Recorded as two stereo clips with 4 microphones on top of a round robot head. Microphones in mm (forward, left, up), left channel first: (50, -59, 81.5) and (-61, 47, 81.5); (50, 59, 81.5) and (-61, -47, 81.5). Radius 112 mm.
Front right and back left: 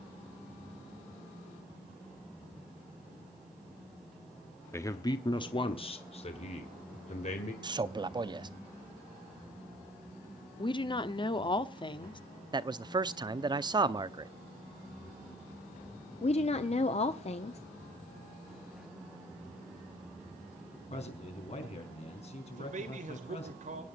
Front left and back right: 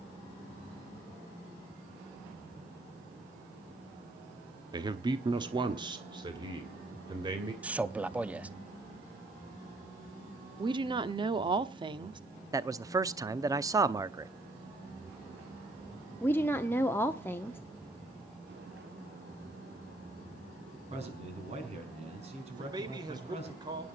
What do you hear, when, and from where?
4.7 s a man speaking: 105° right, 1.1 m; by 7.5 s 80° right, 2.5 m
7.6 s a man speaking: 150° left, 0.7 m
10.6 s a woman speaking: 90° right, 1.1 m
12.5 s a man speaking: 170° left, 0.8 m
16.2 s a woman speaking: 25° right, 0.9 m
20.9 s a man speaking: 90° right, 5 m
22.5 s a man speaking: 165° left, 2.5 m